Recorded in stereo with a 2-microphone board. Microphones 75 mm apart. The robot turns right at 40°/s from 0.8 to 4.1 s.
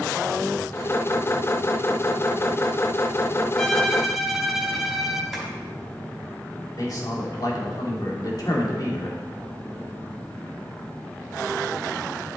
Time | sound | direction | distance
3.6 | a violin | 10° left (ahead or behind) | 1.0 m
5.3 | tapping | centre (ahead or behind) | 3.5 m
6.8 | a man speaking | 55° left (ahead or behind) | 2 m